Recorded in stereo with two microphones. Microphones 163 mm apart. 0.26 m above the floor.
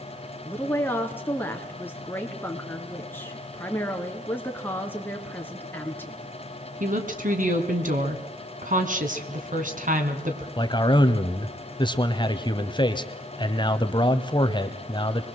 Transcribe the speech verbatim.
A little way off to the left was the great bunker which, primarily, was the cause of their present amity. He looked through the open door, conscious for the first time of the... Like our own moon, this one had a human face, and now the broad forehead, now the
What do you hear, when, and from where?
0.5 s a woman speaking: 10° left (ahead or behind), 3 m
6.8 s a woman speaking: 55° right (ahead or behind), 3 m
10.6 s a man speaking: 30° left (ahead or behind), 1.2 m